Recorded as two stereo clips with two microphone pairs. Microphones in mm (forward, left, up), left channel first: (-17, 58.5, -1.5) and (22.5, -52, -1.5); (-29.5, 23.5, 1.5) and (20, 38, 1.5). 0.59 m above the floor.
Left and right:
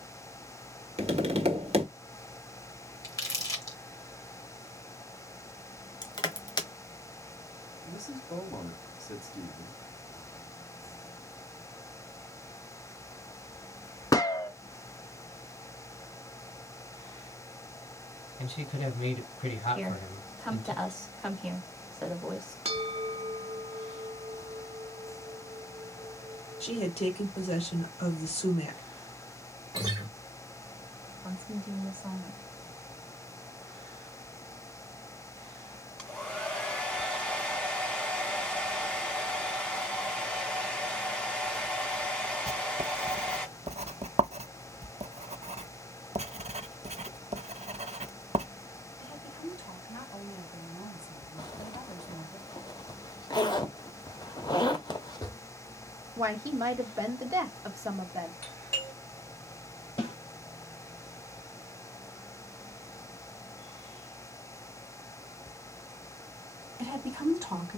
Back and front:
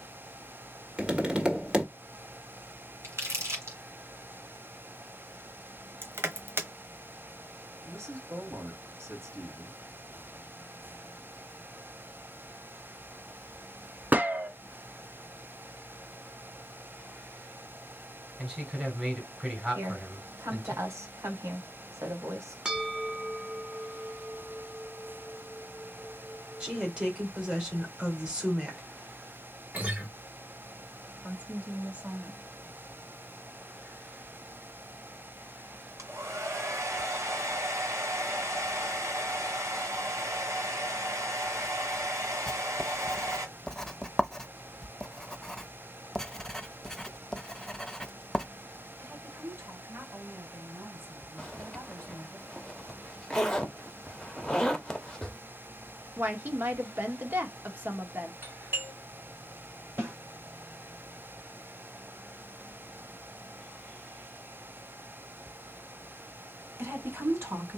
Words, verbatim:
This is Beaumont, said Stephen. And she could have made it pretty hot here. for him. Come to us. Come here, said a voice. She had taken possession of the sumac. Constantine was silent. Why, he might have been the death of some of them. It had become the talk of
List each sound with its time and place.
1.0 s tapping: 55° right, 1.3 m
3.0 s crumpling: 45° left, 2 m
6.0 s crushing: 55° left, 1.0 m
7.8 s a man speaking: 50° left, 2.5 m
14.1 s a gunshot: 60° left, 0.5 m
18.4 s a man speaking: 90° left, 2.5 m
19.8 s a woman speaking: 25° left, 1.9 m
22.6 s a bell: 55° right, 1.6 m
26.6 s a woman speaking: 85° left, 2 m
29.7 s a guitar: 30° right, 1.7 m
31.2 s a woman speaking: 10° right, 1.2 m
36.0 s a hair dryer: 30° left, 1.5 m
42.5 s writing: 85° right, 0.5 m
49.0 s a woman speaking: 50° left, 3 m
51.4 s a zipper: 120° left, 1.0 m
56.2 s a woman speaking: 15° right, 1.2 m
58.4 s a doorbell: 50° left, 2 m
60.0 s a snare drum: 60° left, 3 m
66.8 s a woman speaking: 10° right, 1.7 m